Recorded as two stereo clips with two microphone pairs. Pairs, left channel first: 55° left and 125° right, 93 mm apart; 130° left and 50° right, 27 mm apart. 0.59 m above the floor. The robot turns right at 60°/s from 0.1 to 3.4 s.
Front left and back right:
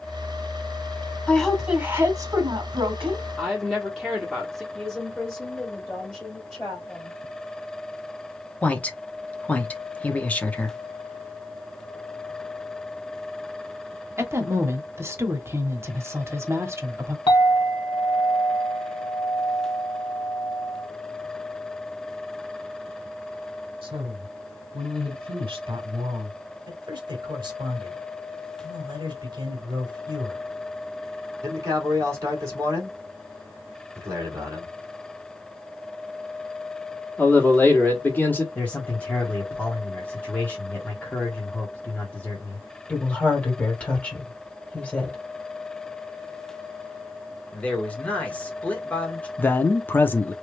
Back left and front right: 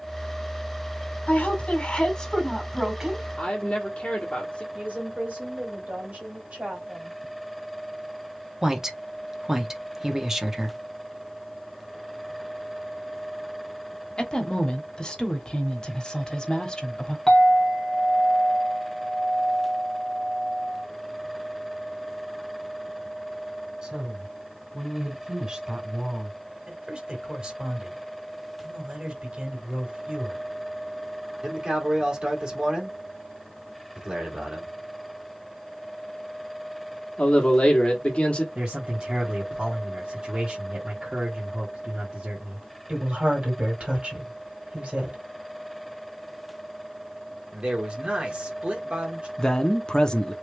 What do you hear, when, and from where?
1.3 s a woman speaking: 130° left, 1.8 m; by 3.2 s 110° right, 1.8 m
3.4 s a woman speaking: 145° left, 1.0 m
4.7 s a woman speaking: 20° right, 2 m
8.6 s a woman speaking: straight ahead, 0.7 m
14.2 s a woman speaking: straight behind, 1.0 m
17.3 s a clink: 55° left, 1.2 m
23.8 s a woman speaking: 100° right, 1.7 m
26.7 s a man speaking: 95° right, 1.7 m
31.4 s a man speaking: 85° right, 1.9 m
37.2 s a man speaking: 120° left, 1.3 m
38.5 s a man speaking: 10° right, 1.1 m
42.9 s a woman speaking: 20° right, 2.5 m
47.5 s a man speaking: 15° right, 1.4 m
49.4 s a man speaking: 105° left, 0.6 m